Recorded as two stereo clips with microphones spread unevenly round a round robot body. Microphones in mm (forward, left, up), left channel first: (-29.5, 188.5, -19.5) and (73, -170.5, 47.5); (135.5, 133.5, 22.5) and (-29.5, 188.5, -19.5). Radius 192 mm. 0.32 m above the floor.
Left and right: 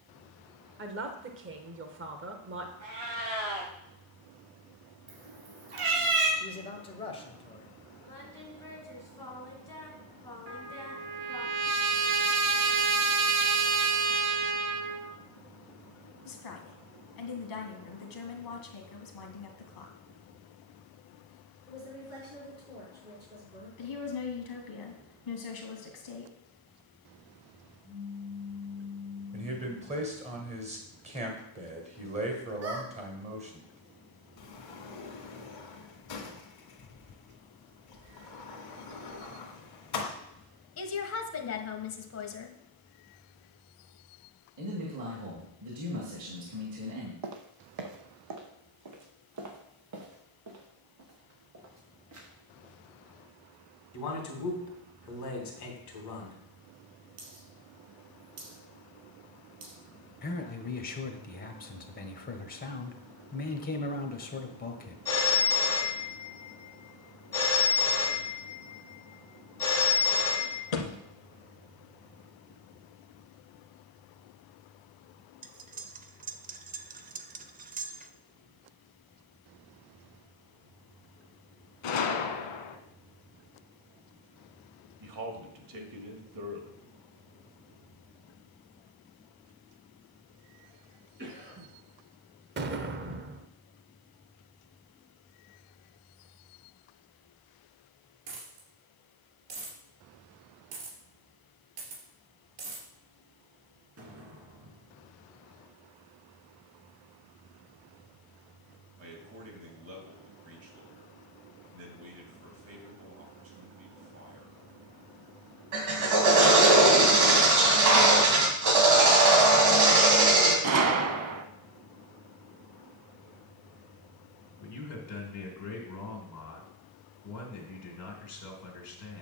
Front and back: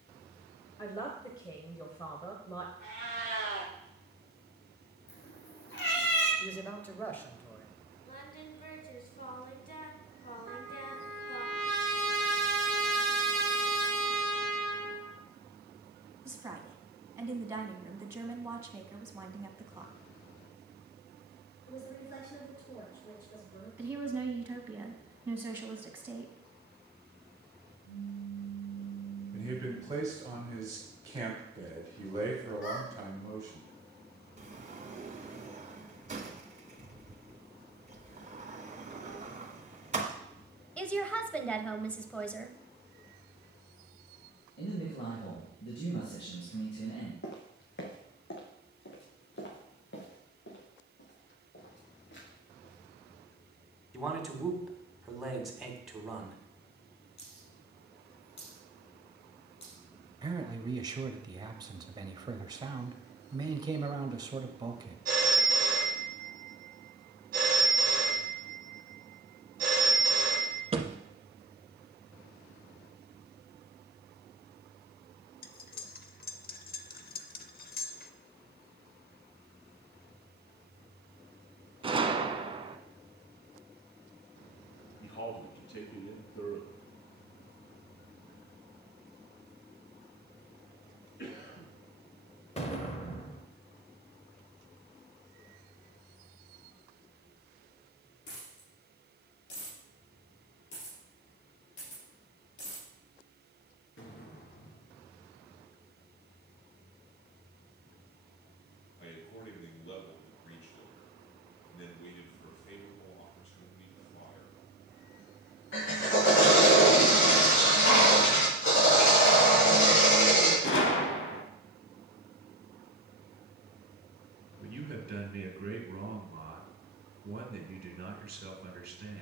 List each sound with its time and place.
0.8 s a man speaking: 90° right, 0.9 m
2.8 s a cat meowing: 25° right, 5.5 m
5.1 s a cat meowing: 40° right, 3 m
6.4 s a man speaking: 80° left, 1.4 m
8.1 s singing: 25° left, 2 m
10.5 s a trumpet: 115° right, 1.2 m
16.2 s a woman speaking: 95° left, 2.5 m
21.7 s a woman speaking: 5° right, 5 m
23.8 s a woman speaking: 90° left, 2.5 m
27.8 s a pop: 5° left, 1.9 m
29.3 s a man speaking: 150° right, 1.8 m
32.6 s a squeak: 20° right, 2.5 m
34.4 s a sliding door: 120° left, 2 m
40.8 s a woman speaking: 75° left, 1.3 m
44.6 s a man speaking: 35° right, 2 m
47.2 s footsteps: 50° right, 1.2 m; by 52.7 s 20° right, 4 m
53.9 s a man speaking: 80° left, 3 m
57.2 s a dropped coin: 55° right, 3.5 m
60.2 s a man speaking: 140° left, 1.1 m
65.0 s a phone ringing: straight behind, 1.8 m
70.7 s a thud: 105° left, 1.5 m
75.4 s cutlery clinking: straight ahead, 0.6 m
81.8 s a gunshot: 100° left, 1.2 m
85.0 s a man speaking: 45° right, 1.8 m
91.2 s a cough: 10° right, 4 m
92.6 s an explosion: 30° right, 0.7 m
98.3 s a dropped coin: 40° right, 3 m
104.0 s an explosion: 20° right, 2.5 m
109.0 s a man speaking: 20° right, 3 m
115.7 s a drill: 30° right, 2.5 m
120.6 s a gunshot: 20° right, 0.8 m
124.6 s a man speaking: 145° left, 2 m